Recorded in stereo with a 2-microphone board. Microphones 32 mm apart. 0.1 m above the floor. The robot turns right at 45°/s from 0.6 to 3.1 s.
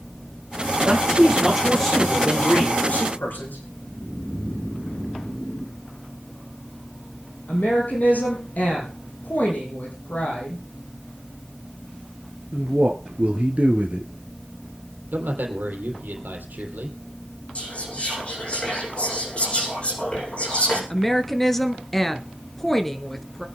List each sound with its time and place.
0.8 s a man speaking: 25° right, 6 m; by 3.6 s 80° left, 6 m
3.8 s snoring: 80° left, 7.5 m
7.5 s a woman speaking: 55° left (ahead or behind), 4.5 m
12.5 s a man speaking: 40° right (ahead or behind), 1.5 m
15.1 s a man speaking: 65° right (ahead or behind), 3 m
17.6 s whispering: 35° left (ahead or behind), 7 m
20.9 s a woman speaking: 10° left (ahead or behind), 1.2 m